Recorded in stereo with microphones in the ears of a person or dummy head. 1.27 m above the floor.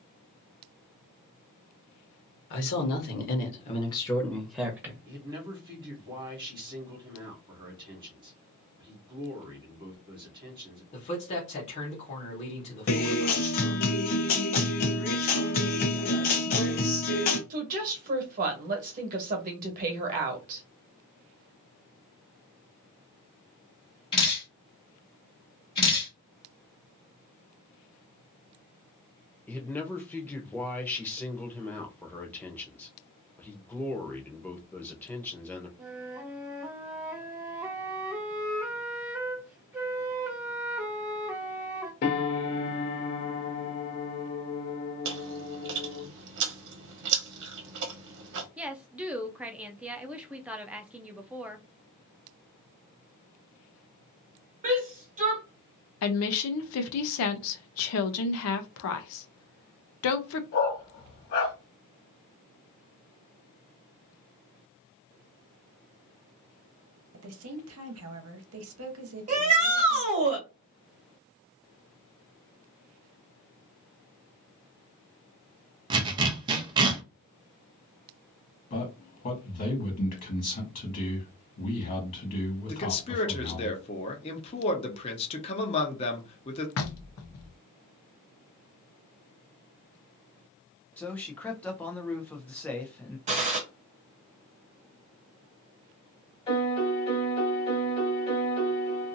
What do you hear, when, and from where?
2.5 s a man speaking: 65° left (ahead or behind), 1.3 m; by 5.0 s 20° right (ahead or behind), 0.9 m
5.0 s a man speaking: 25° right (ahead or behind), 1.4 m
10.9 s a man speaking: 35° left (ahead or behind), 1.2 m
12.9 s a guitar: 45° left (ahead or behind), 0.7 m
17.5 s a woman speaking: 45° right (ahead or behind), 1.1 m
24.1 s dripping: 25° left (ahead or behind), 1.4 m
29.5 s a man speaking: 10° left (ahead or behind), 0.7 m
35.8 s a flute: 15° right (ahead or behind), 0.8 m
42.0 s a piano: 50° left (ahead or behind), 1.3 m
45.0 s chewing: 65° right (ahead or behind), 1.0 m
48.6 s a woman speaking: 5° right (ahead or behind), 0.5 m
54.6 s a shout: 40° right (ahead or behind), 1.1 m
56.0 s a woman speaking: 75° left (ahead or behind), 0.6 m
60.5 s a dog barking: 45° left (ahead or behind), 1.6 m
67.1 s a woman speaking: 75° right (ahead or behind), 1.0 m
69.3 s a shout: 35° right (ahead or behind), 1.3 m
75.9 s a zipper: 30° right (ahead or behind), 0.5 m
78.7 s a man speaking: 40° left (ahead or behind), 1.7 m
82.7 s a man speaking: 30° left (ahead or behind), 0.8 m
86.8 s knocking: 80° left, 0.6 m
91.0 s a man speaking: 10° left (ahead or behind), 0.7 m
93.3 s a gunshot: 35° right (ahead or behind), 0.7 m
96.5 s a piano: 30° left (ahead or behind), 1.5 m